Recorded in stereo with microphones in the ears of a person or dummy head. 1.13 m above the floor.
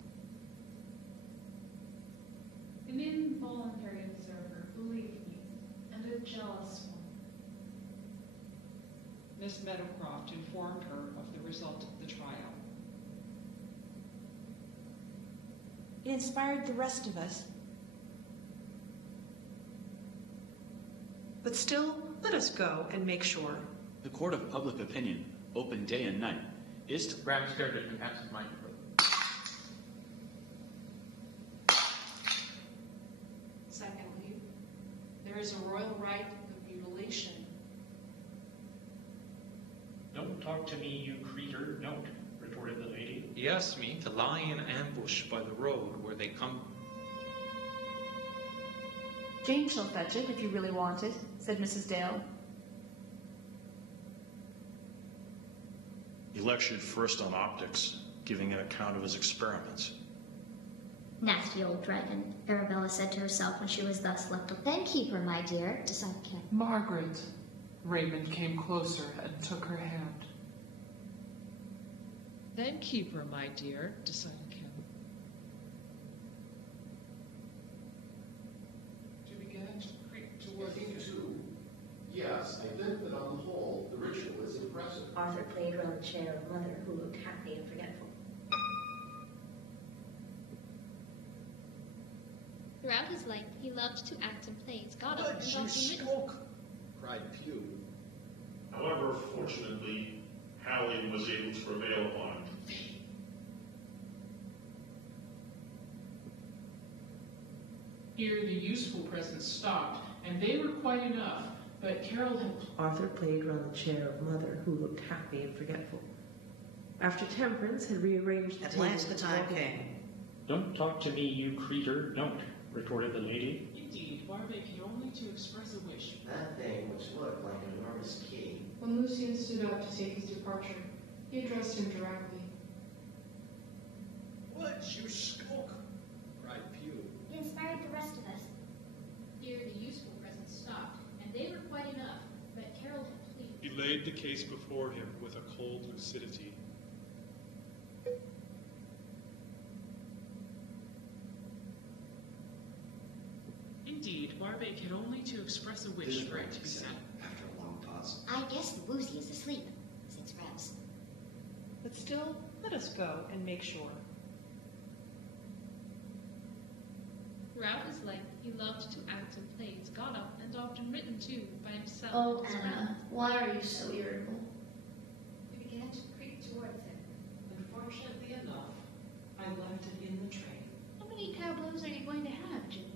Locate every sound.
2.9 s a woman speaking: 50° right (ahead or behind), 2.5 m
9.4 s a woman speaking: 40° left (ahead or behind), 2.0 m
16.1 s a woman speaking: 20° right (ahead or behind), 0.7 m
21.4 s a woman speaking: 50° right (ahead or behind), 0.8 m
24.0 s a man speaking: centre (ahead or behind), 0.6 m
27.3 s a man speaking: 20° left (ahead or behind), 1.4 m
29.0 s breaking glass: 10° right (ahead or behind), 0.8 m
33.7 s a woman speaking: 65° right (ahead or behind), 2 m
40.1 s a man speaking: 10° right (ahead or behind), 2.5 m
43.4 s a man speaking: 55° right (ahead or behind), 0.9 m
46.7 s a violin: 60° right (ahead or behind), 1.7 m
49.5 s a woman speaking: 10° right (ahead or behind), 0.8 m
56.4 s a man speaking: 75° right (ahead or behind), 0.8 m
61.2 s a woman speaking: 55° left (ahead or behind), 0.8 m
64.7 s a woman speaking: 15° left (ahead or behind), 0.6 m
66.5 s a woman speaking: 10° right (ahead or behind), 1.0 m
72.6 s a woman speaking: 40° left (ahead or behind), 0.5 m
79.3 s a woman speaking: 15° left (ahead or behind), 2 m
80.6 s a man speaking: 75° right (ahead or behind), 4 m
85.2 s a woman speaking: 65° right (ahead or behind), 3 m
88.5 s a piano: 40° left (ahead or behind), 0.7 m
92.8 s a woman speaking: 35° left (ahead or behind), 0.6 m
95.1 s a man speaking: 25° right (ahead or behind), 1.2 m
98.7 s a man speaking: 85° right, 3 m
102.6 s whispering: 70° left (ahead or behind), 2.5 m
108.2 s a woman speaking: 70° right (ahead or behind), 5.5 m
112.8 s a woman speaking: 60° right (ahead or behind), 0.8 m
118.6 s a man speaking: 50° right (ahead or behind), 1.0 m
120.5 s a man speaking: 35° left (ahead or behind), 0.8 m
123.7 s a woman speaking: 15° left (ahead or behind), 1.2 m
126.2 s a man speaking: 80° right, 4.5 m
128.8 s a woman speaking: 45° right (ahead or behind), 2.5 m
134.5 s a man speaking: 65° right (ahead or behind), 2.5 m
137.3 s a woman speaking: 30° right (ahead or behind), 2.5 m
139.4 s a woman speaking: 70° left (ahead or behind), 2 m
143.6 s a man speaking: 35° left (ahead or behind), 0.7 m
148.1 s a cowbell: 5° right (ahead or behind), 0.6 m
153.9 s a woman speaking: 65° left (ahead or behind), 0.8 m
156.0 s a man speaking: 65° right (ahead or behind), 3 m
158.3 s a woman speaking: 45° left (ahead or behind), 1.1 m
161.8 s a woman speaking: 40° left (ahead or behind), 0.7 m
167.6 s a woman speaking: 40° left (ahead or behind), 1.0 m
172.1 s a woman speaking: 20° right (ahead or behind), 2 m
175.5 s a woman speaking: 80° right, 4 m
177.5 s a woman speaking: 60° right (ahead or behind), 4 m
181.0 s a woman speaking: 5° right (ahead or behind), 1.6 m